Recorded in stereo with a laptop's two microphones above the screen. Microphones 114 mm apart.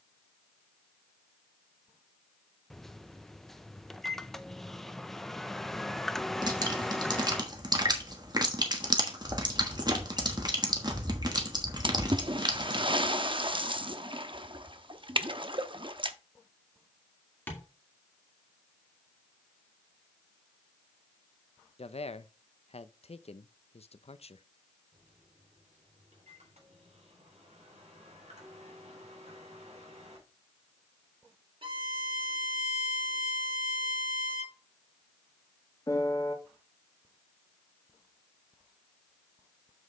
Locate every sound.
2.7 s a microwave: 5° left (ahead or behind), 0.6 m
6.4 s dripping: 40° right (ahead or behind), 1.2 m
11.8 s a splash: 45° right (ahead or behind), 0.8 m
17.5 s tapping: 15° left (ahead or behind), 1.9 m
21.8 s a man speaking: 65° left (ahead or behind), 0.5 m
24.9 s a microwave: 80° right, 3 m
31.6 s a violin: 50° right (ahead or behind), 1.6 m
35.9 s a piano: 30° left (ahead or behind), 1.4 m